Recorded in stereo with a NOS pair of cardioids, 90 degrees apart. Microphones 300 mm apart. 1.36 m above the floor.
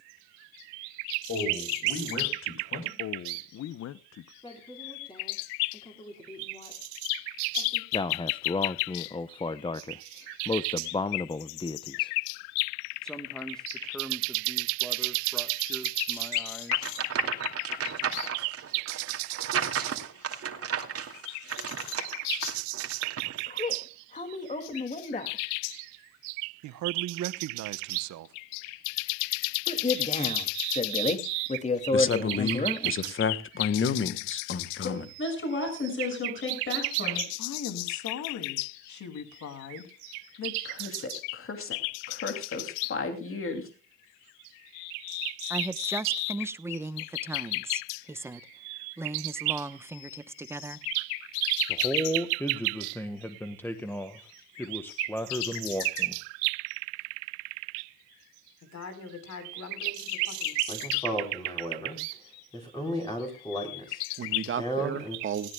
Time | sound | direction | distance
1.3 | a man speaking | 45° left | 6.5 m
3.0 | a man speaking | 60° left | 0.7 m
4.4 | a woman speaking | 15° left | 4.5 m
7.9 | a man speaking | 15° left | 0.6 m
13.0 | a man speaking | 5° left | 1.3 m
16.7 | a rattle | 50° right | 2.5 m
23.5 | a woman speaking | 25° left | 2 m
26.6 | a man speaking | 70° right | 0.9 m
29.7 | a man speaking | 25° left | 2.5 m
31.9 | a man speaking | 45° left | 1.5 m
34.8 | a woman speaking | 40° left | 6.5 m
37.4 | a woman speaking | 65° left | 3 m
40.6 | a woman speaking | 45° left | 2.5 m
45.5 | a woman speaking | 10° right | 0.9 m
51.7 | a man speaking | 5° left | 1.4 m
58.6 | a woman speaking | 65° left | 4 m
60.7 | a man speaking | 15° left | 4 m
64.2 | a man speaking | 40° right | 1.3 m